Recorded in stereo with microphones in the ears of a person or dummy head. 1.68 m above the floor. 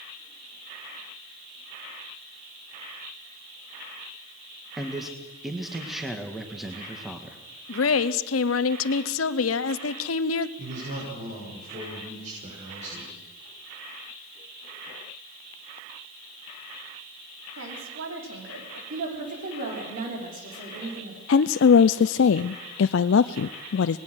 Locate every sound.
4.8 s a man speaking: centre (ahead or behind), 1.9 m
7.7 s a woman speaking: 80° left, 0.9 m
10.6 s a man speaking: 40° right (ahead or behind), 7 m
17.6 s a woman speaking: 80° right, 5 m
18.9 s a woman speaking: 45° right (ahead or behind), 5.5 m
21.3 s a woman speaking: 70° left (ahead or behind), 0.5 m